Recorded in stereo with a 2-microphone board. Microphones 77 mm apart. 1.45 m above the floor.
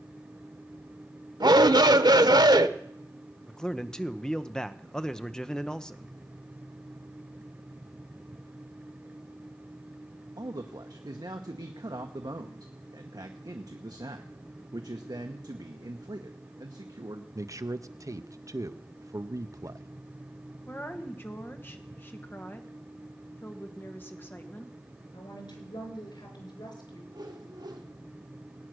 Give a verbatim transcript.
McClernand too reeled back. Others were driven in also. All the flesh is now to be cut off the bones and packed into the sack, which is then to be inflated and secured. Make sure it's taped too, for replay. Where are you, George? She cried, filled with nervous excitement. I wanted to run to the captain's rescue.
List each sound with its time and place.
1.4 s a shout: 65° right (ahead or behind), 0.9 m
3.5 s a man speaking: 10° left (ahead or behind), 0.8 m
10.4 s a man speaking: 55° right (ahead or behind), 1.0 m
17.4 s a man speaking: 45° right (ahead or behind), 0.7 m
20.7 s a woman speaking: 30° left (ahead or behind), 1.6 m
25.1 s a woman speaking: 70° left (ahead or behind), 5 m
27.1 s a whoosh: 65° right (ahead or behind), 2.5 m